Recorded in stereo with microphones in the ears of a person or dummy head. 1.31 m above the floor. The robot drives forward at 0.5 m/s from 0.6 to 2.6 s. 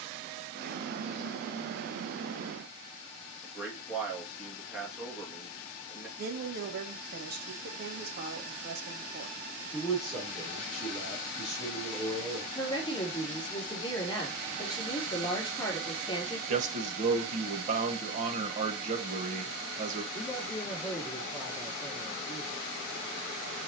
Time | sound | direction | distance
3.4 | a man speaking | 5° right (ahead or behind) | 2.5 m
6.2 | a woman speaking | 55° right (ahead or behind) | 2 m
9.7 | a man speaking | 5° right (ahead or behind) | 4 m
12.6 | a woman speaking | 20° left (ahead or behind) | 4 m
16.5 | a man speaking | 45° right (ahead or behind) | 1.7 m
20.1 | a man speaking | 20° left (ahead or behind) | 4 m